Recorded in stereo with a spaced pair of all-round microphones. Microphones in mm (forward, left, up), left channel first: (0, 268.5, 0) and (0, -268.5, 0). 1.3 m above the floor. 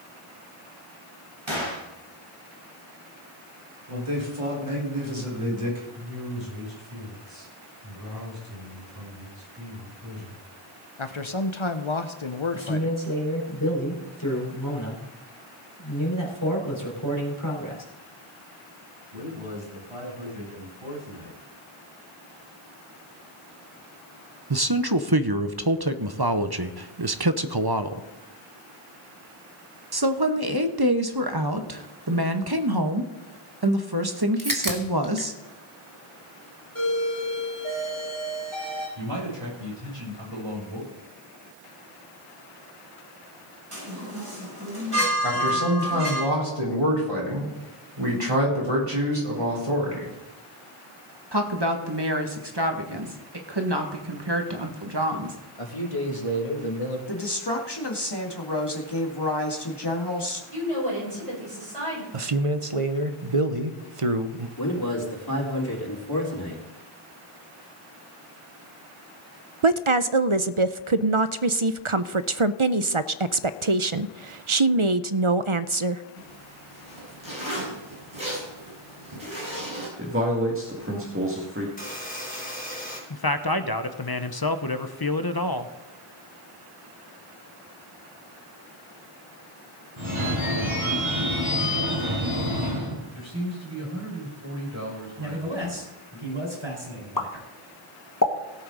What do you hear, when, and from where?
1.5 s a gunshot: 60° right (ahead or behind), 4 m
3.9 s a man speaking: 80° right, 4.5 m
6.0 s a man speaking: 40° right (ahead or behind), 7 m
11.0 s a man speaking: 60° left (ahead or behind), 1.0 m
12.5 s a man speaking: 35° left (ahead or behind), 4 m
19.1 s a man speaking: 75° right (ahead or behind), 7 m
24.5 s a man speaking: 45° right (ahead or behind), 0.7 m
29.9 s a woman speaking: 45° right (ahead or behind), 1.2 m
34.4 s a crack: 35° right (ahead or behind), 1.7 m
36.8 s a doorbell: 70° right (ahead or behind), 7.5 m
39.0 s a man speaking: 70° right (ahead or behind), 7.5 m
43.7 s a chime: 45° right (ahead or behind), 5.5 m
45.2 s a man speaking: 75° right (ahead or behind), 4 m
51.3 s a woman speaking: 50° right (ahead or behind), 1.8 m
55.6 s a man speaking: 85° left, 2.5 m
57.1 s a woman speaking: 50° left (ahead or behind), 1.9 m
60.5 s a woman speaking: 85° right, 7 m
62.1 s a man speaking: 75° right (ahead or behind), 1.0 m
64.6 s a man speaking: 40° left (ahead or behind), 3.5 m
69.6 s a woman speaking: 65° right (ahead or behind), 0.5 m
76.2 s a zipper: 60° right (ahead or behind), 5 m
80.0 s a man speaking: 25° right (ahead or behind), 2.0 m
81.8 s a buzzer: 15° left (ahead or behind), 4 m
83.1 s a man speaking: 45° left (ahead or behind), 0.9 m
90.0 s a phone ringing: 60° right (ahead or behind), 7 m
93.1 s a man speaking: 30° right (ahead or behind), 5.5 m
95.2 s a man speaking: 60° right (ahead or behind), 4.5 m
97.2 s a pop: 35° left (ahead or behind), 1.4 m